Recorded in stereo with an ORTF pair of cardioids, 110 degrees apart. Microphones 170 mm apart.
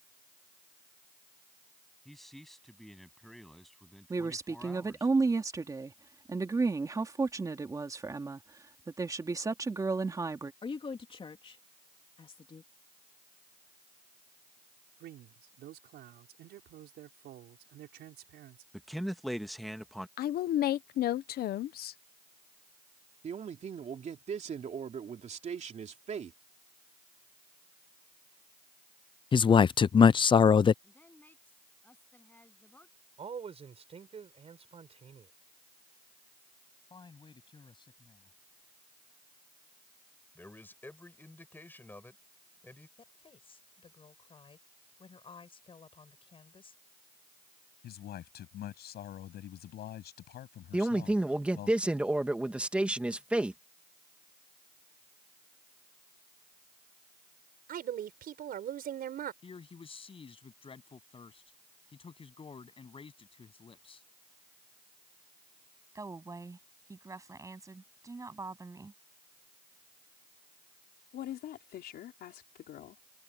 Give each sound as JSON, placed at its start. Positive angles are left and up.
{"t": 2.0, "sound": "a man speaking", "azimuth_deg": 0}
{"t": 4.1, "sound": "a woman speaking", "azimuth_deg": -20}
{"t": 10.6, "sound": "a woman speaking", "azimuth_deg": 30}
{"t": 15.0, "sound": "a man speaking", "azimuth_deg": -70}
{"t": 18.7, "sound": "a man speaking", "azimuth_deg": 0}
{"t": 20.2, "sound": "a woman speaking", "azimuth_deg": 65}
{"t": 23.2, "sound": "a man speaking", "azimuth_deg": -40}
{"t": 29.3, "sound": "a man speaking", "azimuth_deg": 30}
{"t": 30.8, "sound": "a woman speaking", "azimuth_deg": 10}
{"t": 33.2, "sound": "a man speaking", "azimuth_deg": -35}
{"t": 36.9, "sound": "a woman speaking", "azimuth_deg": 25}
{"t": 40.4, "sound": "a man speaking", "azimuth_deg": 10}
{"t": 43.0, "sound": "a woman speaking", "azimuth_deg": 30}
{"t": 47.8, "sound": "a man speaking", "azimuth_deg": 65}
{"t": 50.7, "sound": "a man speaking", "azimuth_deg": -5}
{"t": 57.7, "sound": "a woman speaking", "azimuth_deg": -55}
{"t": 59.4, "sound": "a man speaking", "azimuth_deg": 30}
{"t": 66.0, "sound": "a woman speaking", "azimuth_deg": -15}
{"t": 71.1, "sound": "a woman speaking", "azimuth_deg": 65}